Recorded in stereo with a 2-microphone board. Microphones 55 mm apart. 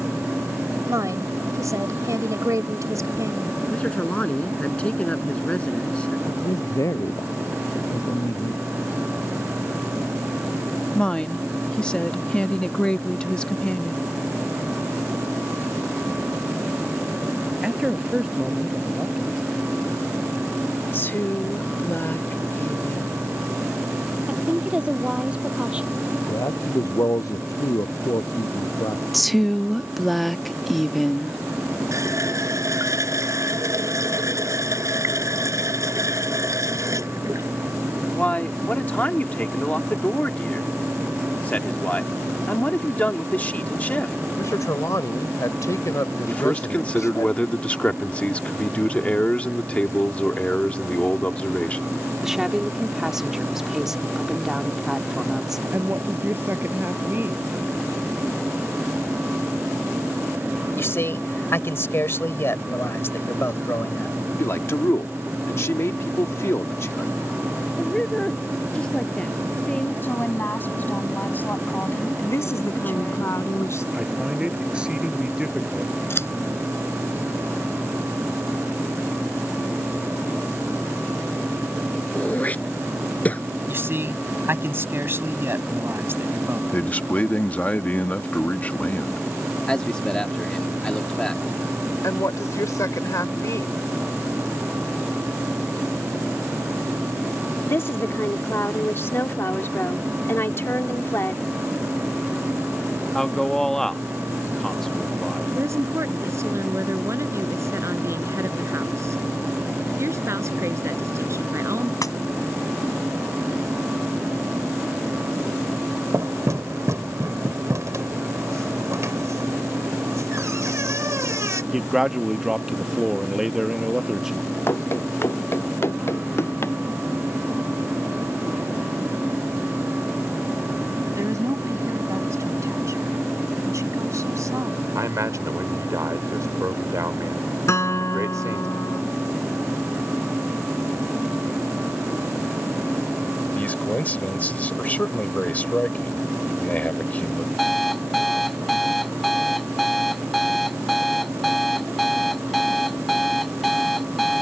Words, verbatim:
Mine, he said, handing a gravely to his companion. Mister Trelawney had taken up his residence. He's very Mine, he said, handing it gravely to his companion. After a first moment of reluctance, too black. I think it is a wise precaution. Acted as well as a few of poor people's practice. Too black even. Why, what a time you've taken to lock the door, dear, said his wife. And what have you done with the sheet and ship? Mister Trelawney had taken up his... He first considered whether the discrepancies could be due to errors in the tables or errors in the old observation. The shabby-looking passenger was pacing up and down the platform outside. And what does your second half mean? You see, I can scarcely yet realize that you're both growing up. You like to rule, and she made people feel that she could. The river, just like that. See, so when Mass was done, Lancelot called him. And this is the kind of crowd in which... I find it exceedingly difficult. You see, I can scarcely yet realize that you're both... They displayed anxiety enough to reach land. As we sped after him, I looked back. And what does your second half mean? This is the kind of cloud in which snowflowers grow, and I turned and fled. I'll go all out, Constable replied. It is important to learn whether one of you is set on being head of the house. If your spouse craves that distinction, by all means. He gradually dropped to the floor and lay there in a lethargy. There was no paper box to attach her, and she goes so slow. I imagine that when he died, he was a broken down man. Great saint. These coincidences are certainly very striking, and they have a cumulative.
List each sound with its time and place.
0.9 s a woman speaking: 70° right (ahead or behind)
3.7 s a man speaking: 20° left (ahead or behind)
6.3 s a man speaking: 70° left (ahead or behind)
10.9 s a woman speaking: 15° left (ahead or behind)
17.6 s a man speaking: 15° right (ahead or behind)
20.9 s a woman speaking: 40° left (ahead or behind)
24.3 s a woman speaking: 20° right (ahead or behind)
26.3 s a man speaking: 75° left (ahead or behind)
29.1 s a woman speaking: centre (ahead or behind)
31.9 s a running tap: 65° right (ahead or behind)
38.1 s a man speaking: 25° left (ahead or behind)
44.4 s a man speaking: 70° left (ahead or behind)
46.3 s a man speaking: 25° left (ahead or behind)
52.2 s a woman speaking: 10° right (ahead or behind)
55.7 s a woman speaking: 40° right (ahead or behind)
60.8 s a man speaking: 45° left (ahead or behind)
64.4 s a man speaking: 50° left (ahead or behind)
67.8 s a woman speaking: 20° left (ahead or behind)
70.0 s a woman speaking: 35° left (ahead or behind)
72.3 s a woman speaking: 55° left (ahead or behind)
73.9 s a man speaking: 20° right (ahead or behind)
76.1 s scissors: 45° left (ahead or behind)
82.2 s throat clearing: 30° left (ahead or behind)
83.7 s a man speaking: 45° right (ahead or behind)
86.7 s a man speaking: 25° left (ahead or behind)
89.7 s a man speaking: 15° left (ahead or behind)
92.0 s a woman speaking: 70° left (ahead or behind)
97.7 s a woman speaking: 45° left (ahead or behind)
103.2 s a man speaking: 10° left (ahead or behind)
105.5 s a woman speaking: 55° right (ahead or behind)
112.0 s breaking glass: 85° left
116.1 s knocking: 60° right (ahead or behind)
121.7 s a man speaking: 10° right (ahead or behind)
124.7 s running footsteps: 45° left (ahead or behind)
131.0 s a woman speaking: 60° right (ahead or behind)
134.9 s a man speaking: 70° right (ahead or behind)
137.7 s a guitar: 60° left (ahead or behind)
143.6 s a man speaking: 30° left (ahead or behind)
147.6 s an alarm clock: centre (ahead or behind)